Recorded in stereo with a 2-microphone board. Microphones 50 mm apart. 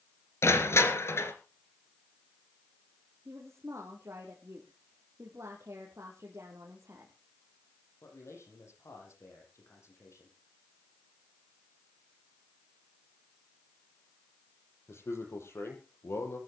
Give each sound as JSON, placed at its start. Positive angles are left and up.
{"t": 0.4, "sound": "crushing", "side_deg": 65, "distance_m": 2.5}
{"t": 3.2, "sound": "a woman speaking", "side_deg": -70, "distance_m": 4.5}
{"t": 8.0, "sound": "a man speaking", "side_deg": 65, "distance_m": 8.0}
{"t": 14.9, "sound": "a man speaking", "side_deg": 65, "distance_m": 5.5}